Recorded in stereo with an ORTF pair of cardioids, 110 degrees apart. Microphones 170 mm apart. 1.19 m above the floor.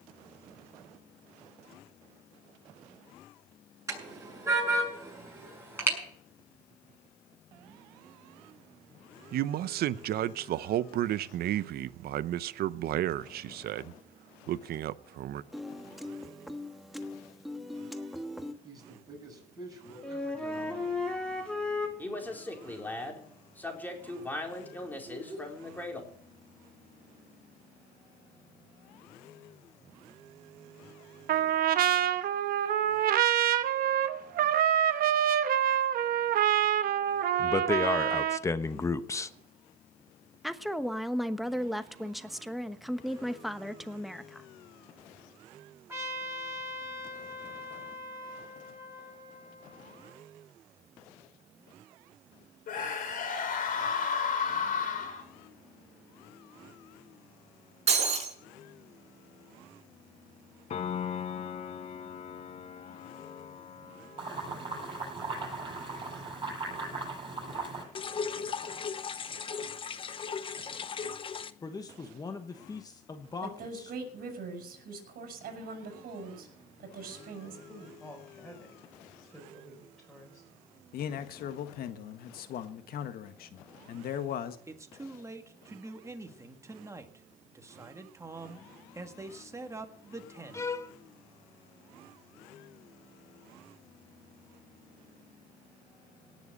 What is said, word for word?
"You mustn't judge the whole British Navy by Mister Blair," she said, looking up from her. "He's the biggest fish we'll ever get." He was a sickly lad, subject to violent illnesses from the cradle. But they are outstanding groups. After a while, my brother left Winchester and accompanied my father to America. For this was one of the feasts of Bacchus. Like those great rivers whose course everyone beholds, but their springs. The inexorable pendulum had swung the counter direction, and there was. "It's too late to do anything tonight," decided Tom as they set up the tent.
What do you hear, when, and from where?
3.9 s a car horn: 20° right, 8 m; by 6.0 s 10° right, 6.5 m
9.3 s a man speaking: 65° right, 0.7 m
15.5 s a piano: straight ahead, 1.2 m
18.6 s a man speaking: 20° right, 8.5 m
20.0 s a flute: 5° left, 3 m
22.0 s a man speaking: 10° left, 4 m
25.0 s a child speaking: 55° right, 7 m
31.3 s a trumpet: 65° right, 0.9 m
37.4 s a man speaking: 15° left, 1.0 m
40.4 s a woman speaking: straight ahead, 1.0 m
45.9 s a trumpet: 15° right, 8 m
52.7 s a scream: 55° left, 4.5 m
57.9 s breaking glass: 40° right, 5.5 m
60.7 s a piano: 40° left, 1.1 m
64.2 s boiling: 30° right, 8.5 m
68.0 s dripping: 35° left, 0.8 m
71.6 s a man speaking: 25° left, 1.3 m
73.4 s a woman speaking: 60° right, 6 m
77.7 s a woman speaking: 5° left, 5 m
80.9 s a man speaking: 65° left, 1.5 m
84.7 s a man speaking: 15° right, 1.9 m
90.5 s a violin: 15° left, 0.8 m